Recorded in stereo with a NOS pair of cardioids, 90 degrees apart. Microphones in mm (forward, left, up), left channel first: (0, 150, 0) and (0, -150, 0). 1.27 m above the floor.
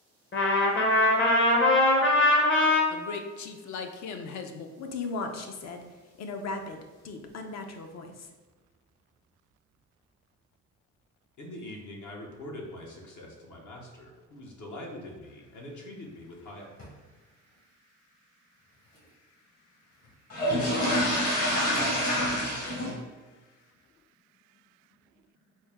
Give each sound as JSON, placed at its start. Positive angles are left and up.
{"t": 0.3, "sound": "a trumpet", "azimuth_deg": 40, "distance_m": 0.8}
{"t": 2.9, "sound": "a man speaking", "azimuth_deg": 65, "distance_m": 0.5}
{"t": 4.8, "sound": "a woman speaking", "azimuth_deg": 55, "distance_m": 0.6}
{"t": 11.4, "sound": "a man speaking", "azimuth_deg": 70, "distance_m": 1.0}
{"t": 16.8, "sound": "a drawer", "azimuth_deg": 60, "distance_m": 1.8}
{"t": 20.3, "sound": "a toilet flushing", "azimuth_deg": 50, "distance_m": 1.5}